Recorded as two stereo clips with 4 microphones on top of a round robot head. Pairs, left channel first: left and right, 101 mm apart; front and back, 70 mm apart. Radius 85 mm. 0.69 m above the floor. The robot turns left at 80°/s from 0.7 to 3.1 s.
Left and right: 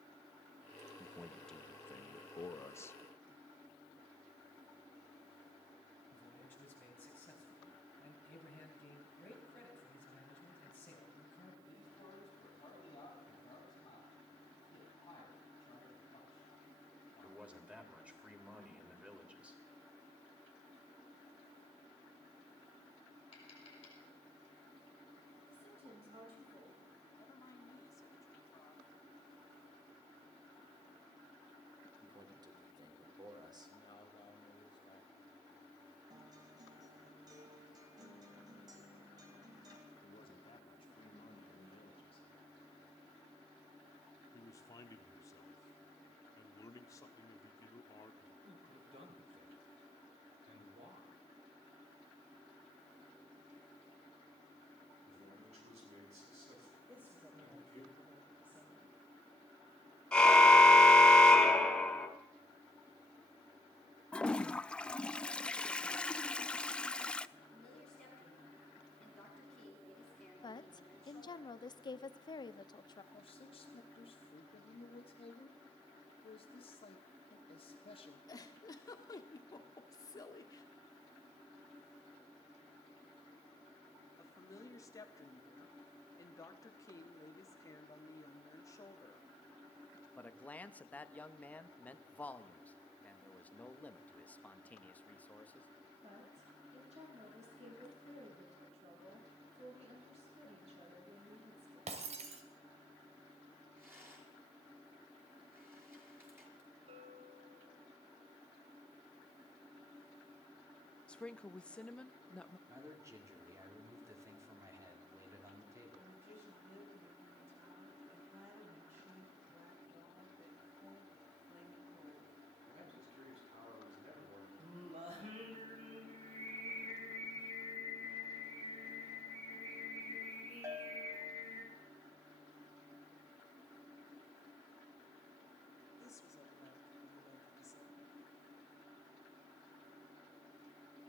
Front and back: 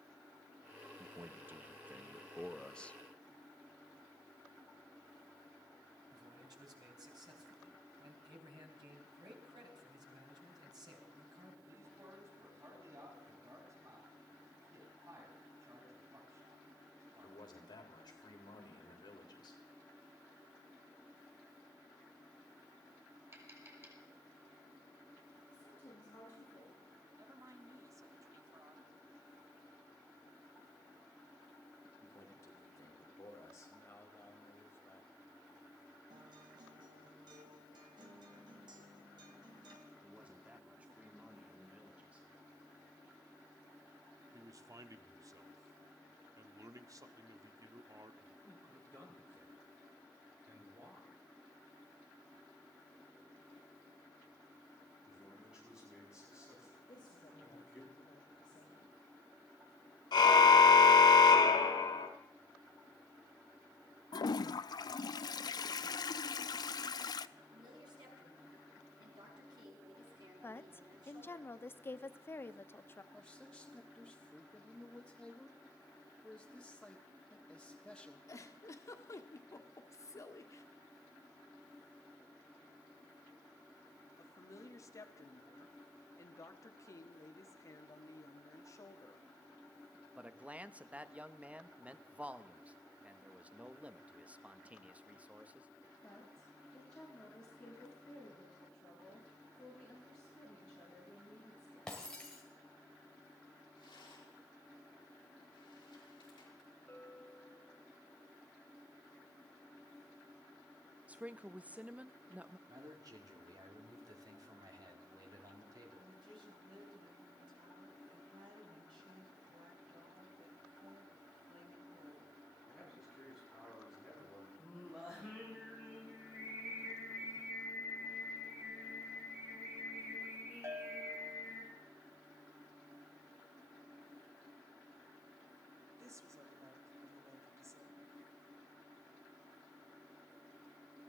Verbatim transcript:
Point to the thing before us. The voyage was made successfully, and Abraham gained great credit for his management and sailing the cargo. These birds were partly off and guards high. He had hired in charge of the function. There wasn't that much free money in the villages. Symptoms are twofold. Never mind me, symptoms are wrong. Pointing to the thing before us. Now thou moves back. There wasn't that much free money in the villages. He was finding himself and learning something of the inner art. Who could have done the thing? And why? The voyage was made successful. This is a little beautiful. But, in general, this gave us very little trouble. Are such specters frequent in the woods, Hayward? Or is this like a special? No, silly. A familiar stepped in here, and Doctor King laid his hand on the young man's shoulder. But a glance at that young man meant volumes, and there was no limit to his spontaneous resources. But, in general, this gave us very little trouble, for we understood each other when we had spoken. Sprinkle with cinnamon? No. Rather gingerly, I removed the thing from my head and laid it on the table. I'm just curious how it was never working. This was like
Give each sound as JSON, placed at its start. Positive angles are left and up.
{"t": 1.0, "sound": "a man speaking", "azimuth_deg": -155, "distance_m": 0.5}
{"t": 6.1, "sound": "a man speaking", "azimuth_deg": 165, "distance_m": 4.5}
{"t": 11.7, "sound": "a man speaking", "azimuth_deg": 140, "distance_m": 6.5}
{"t": 17.2, "sound": "a man speaking", "azimuth_deg": -10, "distance_m": 3.5}
{"t": 23.3, "sound": "tapping", "azimuth_deg": 130, "distance_m": 4.0}
{"t": 25.5, "sound": "a woman speaking", "azimuth_deg": -65, "distance_m": 9.0}
{"t": 27.1, "sound": "a woman speaking", "azimuth_deg": 145, "distance_m": 1.6}
{"t": 32.0, "sound": "a man speaking", "azimuth_deg": -45, "distance_m": 3.0}
{"t": 33.7, "sound": "a man speaking", "azimuth_deg": 50, "distance_m": 2.0}
{"t": 36.1, "sound": "a guitar", "azimuth_deg": -150, "distance_m": 1.8}
{"t": 40.0, "sound": "a man speaking", "azimuth_deg": 115, "distance_m": 2.5}
{"t": 44.3, "sound": "a man speaking", "azimuth_deg": 150, "distance_m": 1.3}
{"t": 48.4, "sound": "a man speaking", "azimuth_deg": -115, "distance_m": 3.5}
{"t": 55.0, "sound": "a man speaking", "azimuth_deg": -100, "distance_m": 8.0}
{"t": 56.9, "sound": "a woman speaking", "azimuth_deg": -20, "distance_m": 2.5}
{"t": 60.1, "sound": "a car horn", "azimuth_deg": 10, "distance_m": 2.5}
{"t": 64.1, "sound": "a toilet flushing", "azimuth_deg": 10, "distance_m": 0.5}
{"t": 67.4, "sound": "a woman speaking", "azimuth_deg": 175, "distance_m": 7.0}
{"t": 70.4, "sound": "a woman speaking", "azimuth_deg": 55, "distance_m": 0.8}
{"t": 73.1, "sound": "a man speaking", "azimuth_deg": 85, "distance_m": 1.5}
{"t": 78.3, "sound": "a giggle", "azimuth_deg": 40, "distance_m": 1.7}
{"t": 84.2, "sound": "a woman speaking", "azimuth_deg": 35, "distance_m": 1.1}
{"t": 90.2, "sound": "a man speaking", "azimuth_deg": 140, "distance_m": 0.8}
{"t": 96.0, "sound": "a woman speaking", "azimuth_deg": -80, "distance_m": 7.5}
{"t": 101.9, "sound": "breaking glass", "azimuth_deg": -80, "distance_m": 1.8}
{"t": 103.8, "sound": "a rattle", "azimuth_deg": -20, "distance_m": 5.0}
{"t": 106.9, "sound": "a bell", "azimuth_deg": -75, "distance_m": 1.0}
{"t": 111.1, "sound": "a woman speaking", "azimuth_deg": 150, "distance_m": 0.5}
{"t": 112.7, "sound": "a man speaking", "azimuth_deg": -150, "distance_m": 2.0}
{"t": 116.0, "sound": "a woman speaking", "azimuth_deg": -160, "distance_m": 4.0}
{"t": 122.7, "sound": "a man speaking", "azimuth_deg": -90, "distance_m": 7.5}
{"t": 124.6, "sound": "singing", "azimuth_deg": -95, "distance_m": 4.5}
{"t": 130.6, "sound": "a bell", "azimuth_deg": -140, "distance_m": 1.6}
{"t": 136.0, "sound": "a woman speaking", "azimuth_deg": 145, "distance_m": 1.7}